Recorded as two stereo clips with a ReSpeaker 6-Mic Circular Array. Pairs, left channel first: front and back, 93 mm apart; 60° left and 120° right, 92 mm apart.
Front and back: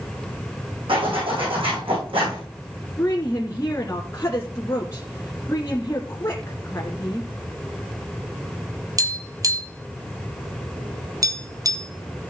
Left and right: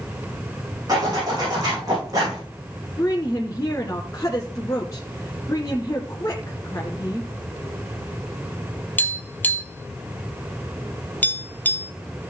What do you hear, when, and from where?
0.9 s a zipper: 165° right, 8.5 m
3.0 s a woman speaking: 35° left, 1.7 m
9.0 s tapping: 130° left, 1.1 m